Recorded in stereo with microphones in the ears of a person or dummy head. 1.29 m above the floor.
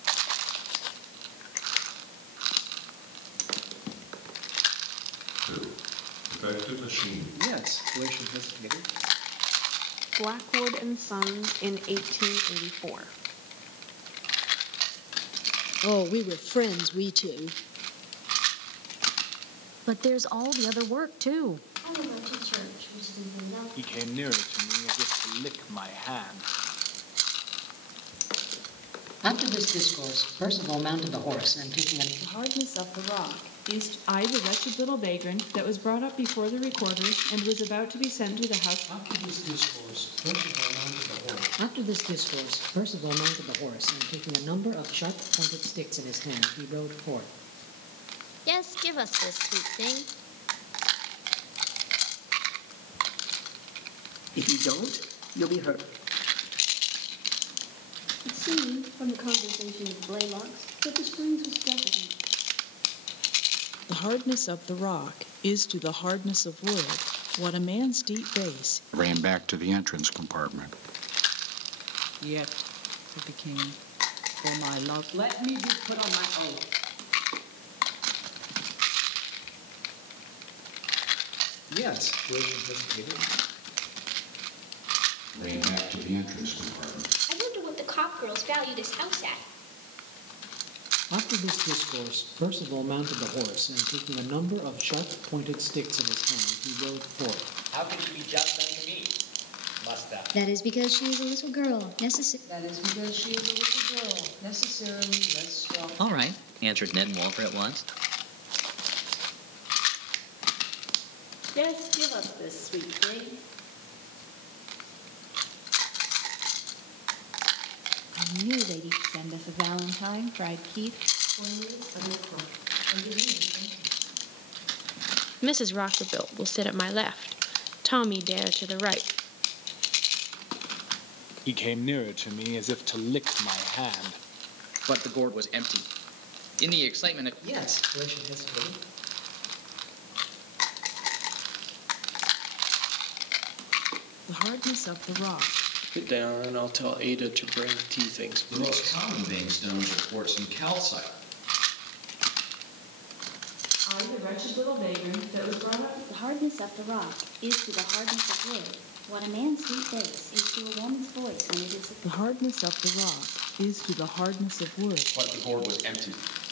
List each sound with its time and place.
5.4 s a man speaking: 85° right, 7 m
7.4 s a man speaking: 45° right (ahead or behind), 1.9 m
10.2 s a woman speaking: 5° right (ahead or behind), 0.9 m
15.8 s a woman speaking: 30° left (ahead or behind), 0.7 m
19.9 s a woman speaking: 70° right (ahead or behind), 0.6 m
21.8 s a woman speaking: 85° right, 6 m
23.8 s a man speaking: 10° left (ahead or behind), 1.7 m
29.2 s a man speaking: centre (ahead or behind), 4 m
32.2 s a woman speaking: 35° left (ahead or behind), 2.5 m
34.1 s a woman speaking: 45° left (ahead or behind), 2.0 m
38.9 s a man speaking: 25° right (ahead or behind), 8.5 m
41.6 s a man speaking: 45° right (ahead or behind), 2.0 m
48.5 s a woman speaking: 60° left (ahead or behind), 1.0 m
54.4 s a man speaking: 70° left (ahead or behind), 2 m
58.2 s a woman speaking: 10° right (ahead or behind), 3.5 m
63.9 s a woman speaking: 30° left (ahead or behind), 0.9 m
68.9 s a man speaking: 70° right (ahead or behind), 0.5 m
72.2 s a woman speaking: 70° right (ahead or behind), 1.0 m
75.1 s a man speaking: 70° right (ahead or behind), 2.5 m
81.7 s a man speaking: 50° left (ahead or behind), 3.5 m
85.3 s a man speaking: 55° right (ahead or behind), 7 m
87.3 s a woman speaking: 40° right (ahead or behind), 5 m
91.1 s a man speaking: 40° right (ahead or behind), 1.6 m
97.7 s a man speaking: 50° right (ahead or behind), 6.5 m
100.3 s a woman speaking: 55° left (ahead or behind), 2 m
102.5 s a woman speaking: 15° right (ahead or behind), 6 m
106.0 s a man speaking: 60° right (ahead or behind), 1.0 m
111.5 s a woman speaking: 55° left (ahead or behind), 4 m
118.1 s a woman speaking: 30° right (ahead or behind), 1.1 m
121.4 s a woman speaking: 85° right, 4 m
125.4 s a woman speaking: centre (ahead or behind), 0.7 m
131.5 s a man speaking: 30° left (ahead or behind), 0.6 m
134.9 s a man speaking: 60° right (ahead or behind), 1.2 m
137.4 s a man speaking: 75° right (ahead or behind), 5 m
144.3 s a woman speaking: 75° left (ahead or behind), 1.4 m
145.9 s a man speaking: 50° right (ahead or behind), 2.0 m
148.5 s a man speaking: 60° right (ahead or behind), 8 m
153.8 s a woman speaking: 80° right, 7 m
156.1 s a woman speaking: 35° right (ahead or behind), 2.5 m
162.0 s a woman speaking: 60° left (ahead or behind), 0.8 m
165.2 s a man speaking: 45° right (ahead or behind), 8.5 m